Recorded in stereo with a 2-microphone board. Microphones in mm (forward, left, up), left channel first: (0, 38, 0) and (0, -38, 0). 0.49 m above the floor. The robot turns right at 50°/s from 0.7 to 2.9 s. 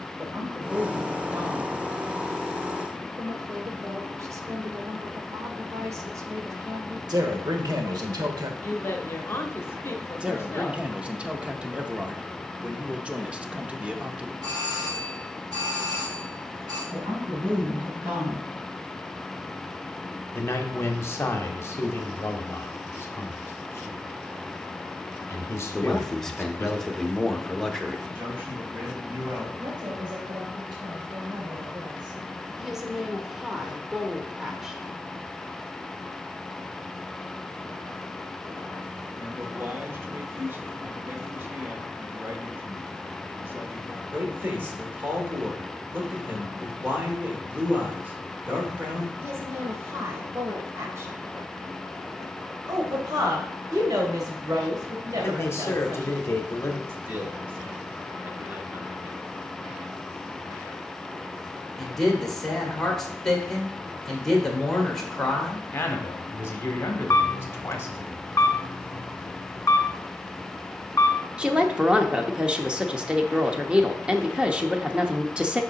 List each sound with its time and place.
0.2 s a woman speaking: 155° right, 1.8 m; by 1.7 s 100° right, 1.8 m
3.2 s a woman speaking: 45° right (ahead or behind), 1.2 m
7.1 s a man speaking: 60° right (ahead or behind), 1.2 m
8.6 s a woman speaking: 35° left (ahead or behind), 1.0 m
10.2 s a man speaking: 15° right (ahead or behind), 0.7 m
14.4 s a doorbell: 65° right (ahead or behind), 3.5 m
16.9 s a woman speaking: 25° right (ahead or behind), 3 m
20.3 s a man speaking: 35° left (ahead or behind), 1.0 m
25.7 s a man speaking: 5° left (ahead or behind), 1.0 m
28.1 s a man speaking: 25° right (ahead or behind), 3 m
29.6 s a woman speaking: 60° right (ahead or behind), 2.5 m
32.6 s a woman speaking: 5° right (ahead or behind), 1.3 m
39.2 s a man speaking: 25° right (ahead or behind), 1.0 m
44.1 s a man speaking: 25° right (ahead or behind), 1.7 m
49.2 s a woman speaking: 40° right (ahead or behind), 1.7 m
52.7 s a woman speaking: 55° right (ahead or behind), 2 m
55.1 s a man speaking: 35° left (ahead or behind), 0.9 m
56.9 s a man speaking: 25° right (ahead or behind), 1.2 m
61.8 s a man speaking: 5° left (ahead or behind), 1.8 m
65.7 s a man speaking: 30° left (ahead or behind), 1.3 m
67.1 s a camera shutter: 40° left (ahead or behind), 0.9 m
71.4 s a woman speaking: 15° right (ahead or behind), 0.8 m